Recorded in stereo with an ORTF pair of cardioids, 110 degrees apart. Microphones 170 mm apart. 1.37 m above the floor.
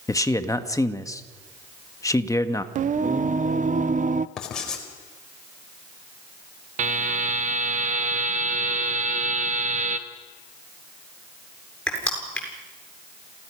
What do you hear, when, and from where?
0.1 s a man speaking: 20° left, 1.7 m
2.8 s singing: 50° right, 0.5 m
4.4 s writing: 5° left, 4.5 m
6.8 s a buzzer: 50° right, 1.3 m
11.9 s crushing: 5° left, 8 m